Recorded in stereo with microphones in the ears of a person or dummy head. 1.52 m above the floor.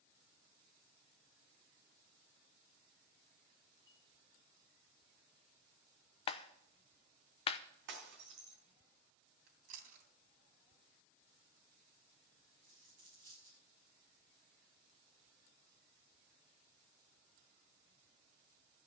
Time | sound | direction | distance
3.9 | a clink | 20° right (ahead or behind) | 9.5 m
6.3 | a clap | 40° left (ahead or behind) | 0.6 m
7.9 | breaking glass | 70° right (ahead or behind) | 4 m
9.5 | chewing | 55° right (ahead or behind) | 3 m
12.6 | a dropped coin | 35° right (ahead or behind) | 6.5 m